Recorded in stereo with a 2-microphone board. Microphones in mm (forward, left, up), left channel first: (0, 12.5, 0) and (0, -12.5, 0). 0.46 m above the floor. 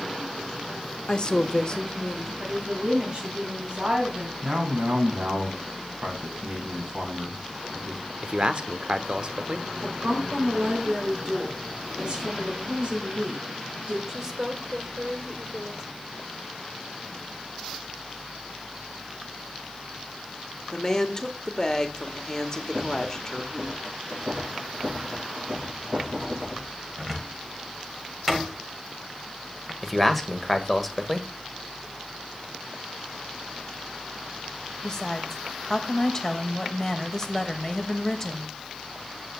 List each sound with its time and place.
1.1 s a woman speaking: 35° left (ahead or behind), 1.0 m; by 2.3 s 30° left (ahead or behind), 1.5 m
2.4 s a woman speaking: 45° right (ahead or behind), 3 m
4.4 s a man speaking: 50° right (ahead or behind), 4 m
8.2 s a man speaking: 40° right (ahead or behind), 1.0 m
9.8 s a woman speaking: 40° right (ahead or behind), 5.5 m
14.1 s a woman speaking: 20° right (ahead or behind), 1.9 m
20.7 s a woman speaking: 25° left (ahead or behind), 1.6 m
22.7 s a rattle: 40° right (ahead or behind), 6.5 m
27.0 s a cupboard door: 15° right (ahead or behind), 1.9 m
29.8 s a man speaking: centre (ahead or behind), 1.7 m
34.8 s a woman speaking: 20° left (ahead or behind), 2 m